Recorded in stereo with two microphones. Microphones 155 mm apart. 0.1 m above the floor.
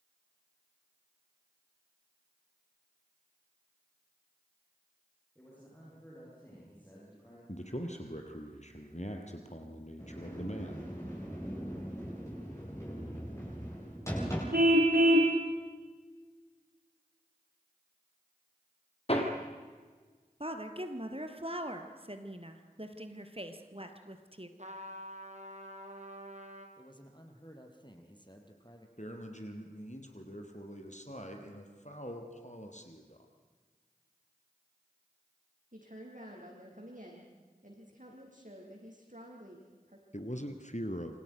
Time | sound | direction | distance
5.3 | a man speaking | 15° left (ahead or behind) | 9.5 m
7.5 | a man speaking | 50° left (ahead or behind) | 2.5 m
10.0 | a sliding door | 20° left (ahead or behind) | 9 m
14.5 | a car horn | 75° right (ahead or behind) | 4 m
19.1 | hammering | 40° left (ahead or behind) | 3.5 m
20.4 | a woman speaking | 40° right (ahead or behind) | 2.5 m
24.6 | a trumpet | 50° right (ahead or behind) | 3 m
26.8 | a man speaking | 30° left (ahead or behind) | 3.5 m
29.0 | a man speaking | 50° left (ahead or behind) | 3.5 m
35.7 | a woman speaking | 55° right (ahead or behind) | 7 m
40.1 | a man speaking | 50° left (ahead or behind) | 2.0 m